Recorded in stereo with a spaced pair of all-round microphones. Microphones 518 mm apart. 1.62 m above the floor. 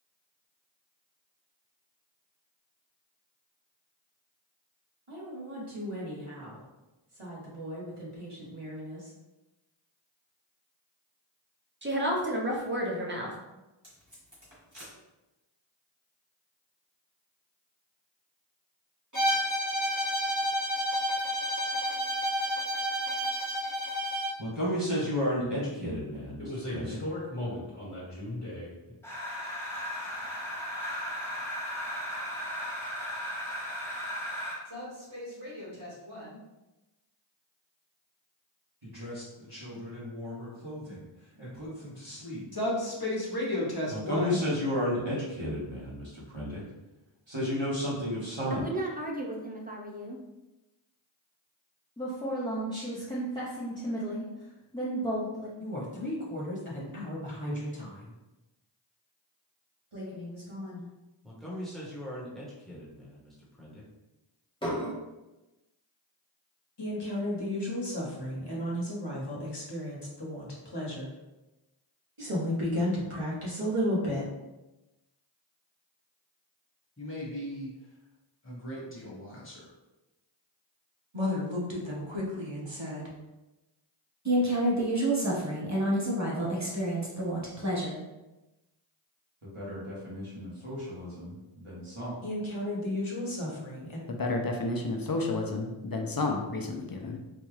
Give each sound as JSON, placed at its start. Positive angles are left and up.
{"t": 5.1, "sound": "a woman speaking", "side_deg": -80, "distance_m": 1.5}
{"t": 11.8, "sound": "a woman speaking", "side_deg": -25, "distance_m": 0.6}
{"t": 13.8, "sound": "tape being pulled", "side_deg": -55, "distance_m": 2.0}
{"t": 19.1, "sound": "a violin", "side_deg": -35, "distance_m": 1.0}
{"t": 24.4, "sound": "a man speaking", "side_deg": -55, "distance_m": 1.5}
{"t": 26.4, "sound": "a man speaking", "side_deg": 35, "distance_m": 1.2}
{"t": 29.0, "sound": "breathing", "side_deg": 5, "distance_m": 1.0}
{"t": 34.6, "sound": "a woman speaking", "side_deg": -75, "distance_m": 1.9}
{"t": 38.8, "sound": "a man speaking", "side_deg": -70, "distance_m": 1.4}
{"t": 42.5, "sound": "a woman speaking", "side_deg": 50, "distance_m": 0.9}
{"t": 43.9, "sound": "a man speaking", "side_deg": -60, "distance_m": 1.3}
{"t": 48.5, "sound": "a woman speaking", "side_deg": -20, "distance_m": 0.6}
{"t": 52.0, "sound": "a woman speaking", "side_deg": 10, "distance_m": 0.6}
{"t": 55.6, "sound": "a woman speaking", "side_deg": 25, "distance_m": 0.8}
{"t": 59.9, "sound": "a woman speaking", "side_deg": -75, "distance_m": 1.3}
{"t": 61.2, "sound": "a man speaking", "side_deg": 0, "distance_m": 1.0}
{"t": 64.6, "sound": "dishes clattering", "side_deg": 10, "distance_m": 0.9}
{"t": 66.8, "sound": "a woman speaking", "side_deg": 55, "distance_m": 1.1}
{"t": 72.2, "sound": "a woman speaking", "side_deg": -80, "distance_m": 1.3}
{"t": 77.0, "sound": "a man speaking", "side_deg": 25, "distance_m": 1.2}
{"t": 81.1, "sound": "a woman speaking", "side_deg": -65, "distance_m": 0.9}
{"t": 84.2, "sound": "a woman speaking", "side_deg": -35, "distance_m": 1.0}
{"t": 89.4, "sound": "a man speaking", "side_deg": -75, "distance_m": 1.5}
{"t": 92.2, "sound": "a woman speaking", "side_deg": 70, "distance_m": 0.9}
{"t": 94.1, "sound": "a man speaking", "side_deg": 45, "distance_m": 0.5}